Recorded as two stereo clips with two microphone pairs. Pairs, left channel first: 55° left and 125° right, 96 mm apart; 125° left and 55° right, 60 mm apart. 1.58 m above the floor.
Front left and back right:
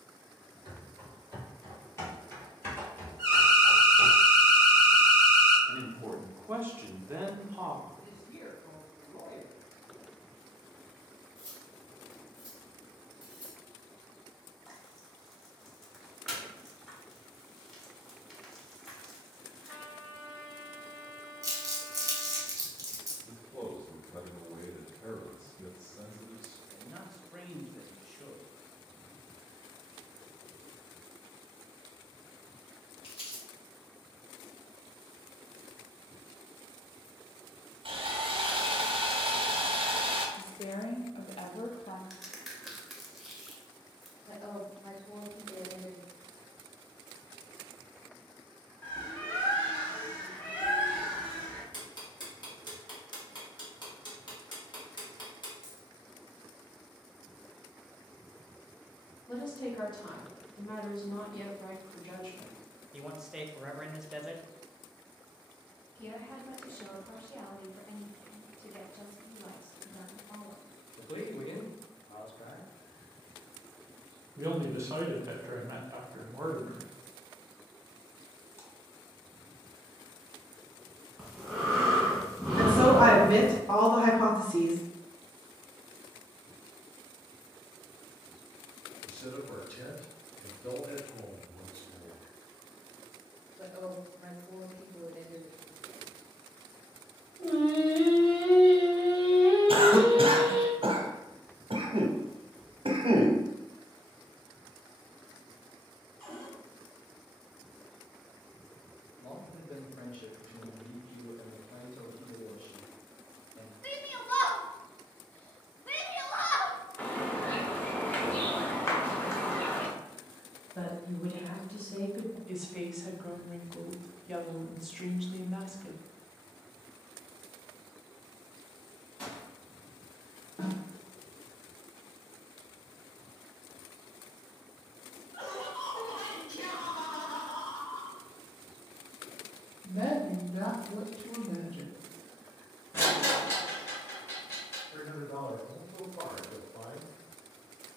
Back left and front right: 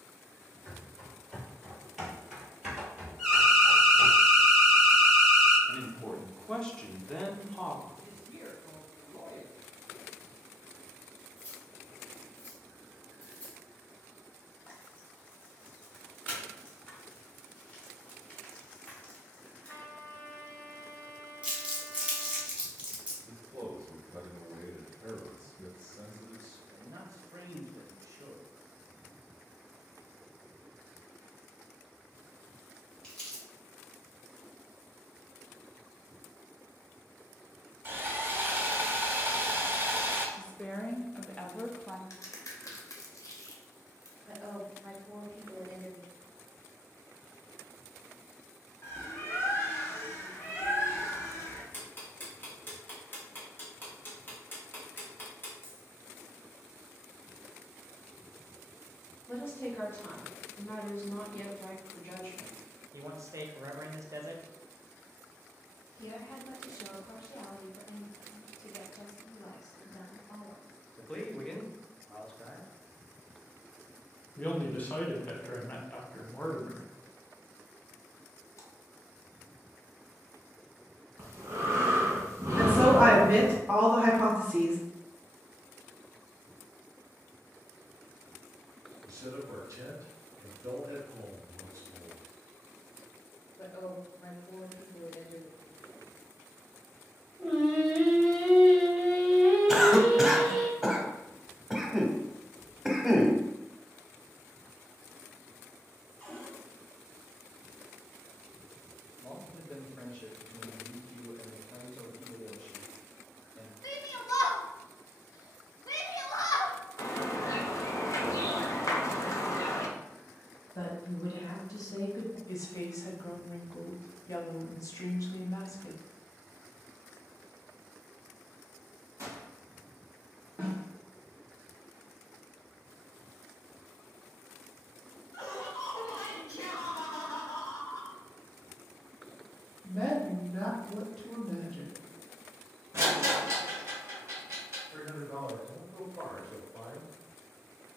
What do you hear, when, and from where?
0.7 s running footsteps: 70° left, 2.0 m; by 4.2 s 25° right, 2 m
3.2 s an alarm: 25° left, 1.6 m
5.7 s a man speaking: 170° right, 0.6 m
8.0 s a woman speaking: 105° left, 1.6 m
11.4 s cutlery clinking: 70° left, 1.3 m
14.7 s frying: 140° left, 1.0 m
19.7 s a trumpet: 15° right, 1.6 m
21.4 s crumpling: 115° right, 0.9 m
23.2 s a man speaking: 10° right, 0.9 m
26.7 s a man speaking: 35° right, 0.7 m
33.0 s crumpling: 45° left, 1.4 m
37.9 s sawing: 110° right, 0.5 m
40.4 s a woman speaking: 60° left, 0.5 m
42.1 s a crack: 145° left, 0.7 m
44.3 s a woman speaking: 30° left, 1.6 m
48.8 s a bird: 120° left, 0.9 m
51.7 s ticking: 75° left, 1.2 m
55.6 s a dropped coin: 50° right, 1.1 m
59.3 s a woman speaking: 85° left, 1.1 m
62.9 s a man speaking: 40° right, 0.5 m
66.0 s a woman speaking: 120° left, 1.0 m
71.0 s a man speaking: 45° left, 0.7 m
74.4 s a man speaking: straight behind, 0.8 m
78.6 s a splash: 110° left, 0.6 m
81.2 s breathing: 35° right, 1.1 m
82.6 s a woman speaking: 5° left, 1.7 m
89.0 s a man speaking: 25° right, 1.2 m
93.6 s a woman speaking: 160° left, 0.6 m
97.4 s singing: 35° left, 2.0 m
99.7 s a cough: 145° right, 0.7 m
106.2 s a cupboard door: 125° left, 1.1 m
109.2 s a man speaking: 55° left, 1.0 m
113.8 s a shout: 125° left, 0.6 m
117.0 s a bird: 125° left, 0.5 m
118.9 s a clap: 110° left, 0.7 m
120.8 s a woman speaking: 120° left, 1.0 m
122.5 s a woman speaking: 145° left, 0.7 m
129.2 s a gunshot: 25° right, 1.2 m
130.6 s a snare drum: 5° left, 1.2 m
135.3 s laughter: 105° left, 1.5 m
139.8 s a woman speaking: 45° left, 1.4 m
142.9 s a rattle: 10° right, 1.2 m
144.9 s a man speaking: 60° left, 1.5 m